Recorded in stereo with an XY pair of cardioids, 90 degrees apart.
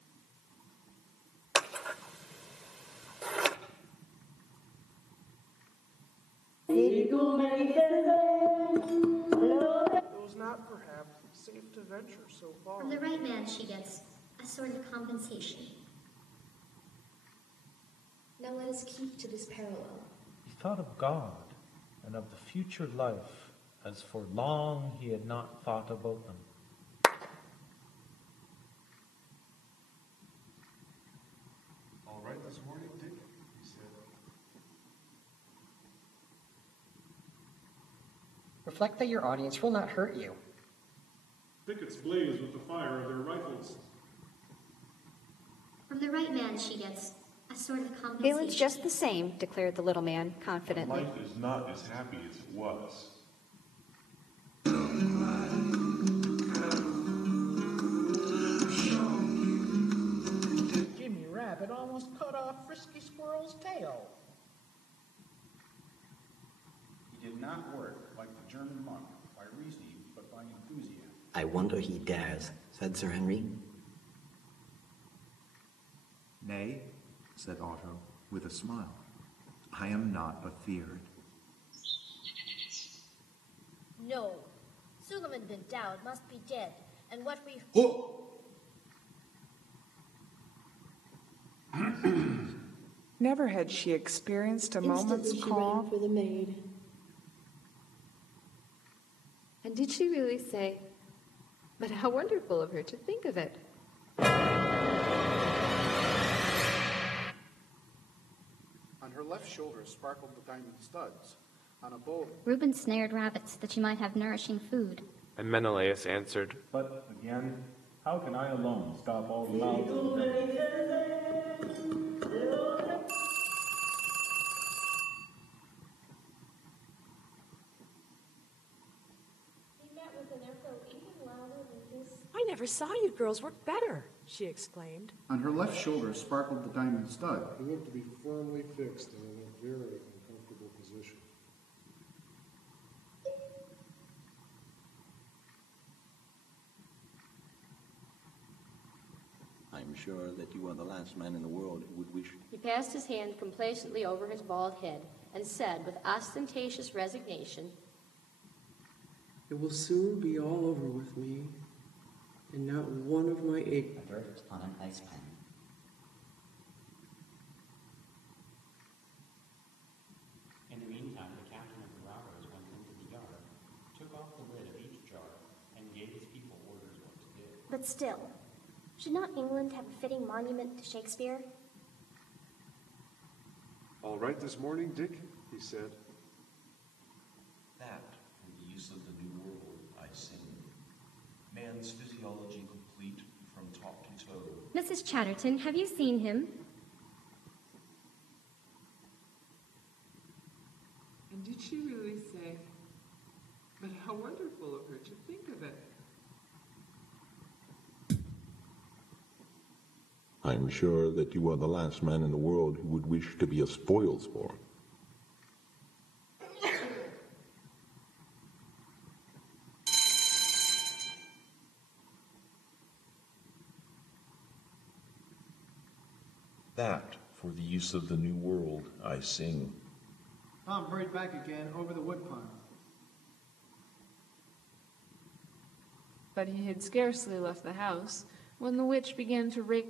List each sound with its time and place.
1.6 s scissors: 20° right, 0.9 m
6.7 s laughter: 15° left, 0.6 m
10.1 s a woman speaking: 65° right, 2.5 m
12.8 s a woman speaking: 65° right, 6.5 m
18.4 s a woman speaking: 65° right, 6 m
20.5 s a man speaking: 60° left, 1.0 m
27.0 s a clap: 35° left, 0.8 m
32.1 s a man speaking: 70° right, 5.5 m
38.7 s a man speaking: 50° right, 1.9 m
41.7 s a man speaking: 60° right, 4.5 m
45.9 s a woman speaking: 65° right, 5.5 m
48.2 s a woman speaking: 60° left, 0.9 m
50.7 s a man speaking: 65° right, 3.5 m
54.6 s a guitar: 45° right, 1.9 m
61.0 s a woman speaking: 50° right, 1.7 m
67.1 s a man speaking: 65° right, 3.5 m
71.3 s a man speaking: 60° right, 1.9 m
76.4 s a man speaking: 50° right, 2.5 m
81.7 s a bird: 65° right, 8.5 m
84.0 s a woman speaking: 70° left, 1.1 m
87.8 s a shout: 50° right, 2.5 m
91.7 s throat clearing: 50° right, 2.5 m
93.2 s a woman speaking: 60° right, 1.0 m
94.8 s a woman speaking: 55° right, 4 m
99.6 s a woman speaking: 65° left, 0.9 m
104.2 s a chime: 30° left, 0.8 m
109.0 s a man speaking: 70° right, 2 m
112.5 s a woman speaking: 65° right, 0.9 m
115.4 s a man speaking: 15° right, 0.8 m
116.7 s a man speaking: 60° right, 2.5 m
119.4 s laughter: 65° right, 6.5 m
123.1 s a phone ringing: 65° right, 3 m
129.8 s a woman speaking: 65° right, 7.5 m
132.3 s a woman speaking: 5° right, 0.8 m
135.3 s a man speaking: 50° right, 2.5 m
137.6 s a man speaking: 60° right, 5 m
143.2 s a cowbell: 65° right, 8 m
149.7 s a man speaking: 65° right, 1.3 m
152.5 s a woman speaking: 55° right, 1.4 m
159.5 s a woman speaking: 55° right, 3.5 m
164.0 s a man speaking: 65° right, 7.5 m
170.7 s a man speaking: 65° right, 9 m
177.7 s a woman speaking: 70° right, 2.5 m
184.0 s a man speaking: 70° right, 2 m
187.8 s a man speaking: 70° right, 6 m
194.7 s a woman speaking: 70° right, 0.8 m
201.3 s a woman speaking: 60° right, 4 m
208.1 s a thud: 55° right, 3.5 m
210.4 s a man speaking: 5° right, 0.8 m
216.4 s a sneeze: 65° right, 4.5 m
219.9 s a bell: 55° right, 3 m
226.8 s a man speaking: 65° left, 1.1 m
230.7 s a man speaking: 55° right, 3 m
236.4 s a woman speaking: 60° right, 0.9 m